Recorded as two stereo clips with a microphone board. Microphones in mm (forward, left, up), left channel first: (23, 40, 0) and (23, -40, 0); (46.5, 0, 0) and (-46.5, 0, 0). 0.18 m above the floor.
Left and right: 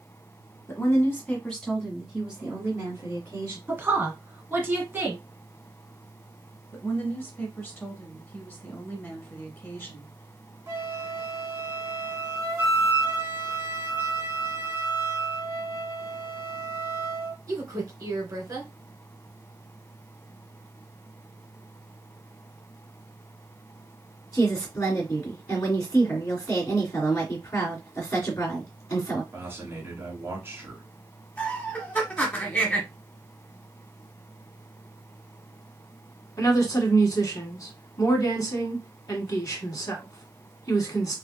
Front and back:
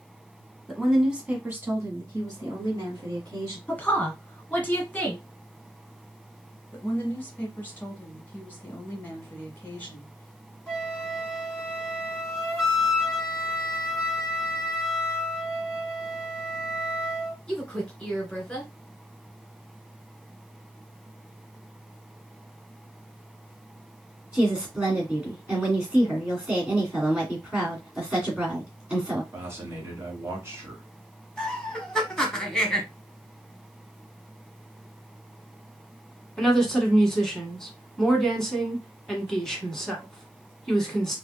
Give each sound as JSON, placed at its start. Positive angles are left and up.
{"t": 0.7, "sound": "a woman speaking", "azimuth_deg": 85, "distance_m": 1.3}
{"t": 3.7, "sound": "a woman speaking", "azimuth_deg": -55, "distance_m": 1.5}
{"t": 6.7, "sound": "a woman speaking", "azimuth_deg": 55, "distance_m": 1.4}
{"t": 10.7, "sound": "a flute", "azimuth_deg": -70, "distance_m": 1.8}
{"t": 17.5, "sound": "a woman speaking", "azimuth_deg": -85, "distance_m": 2.0}
{"t": 24.3, "sound": "a woman speaking", "azimuth_deg": 100, "distance_m": 2.0}
{"t": 29.3, "sound": "a man speaking", "azimuth_deg": -135, "distance_m": 1.7}
{"t": 31.4, "sound": "laughter", "azimuth_deg": 70, "distance_m": 1.0}
{"t": 36.4, "sound": "a woman speaking", "azimuth_deg": 85, "distance_m": 1.3}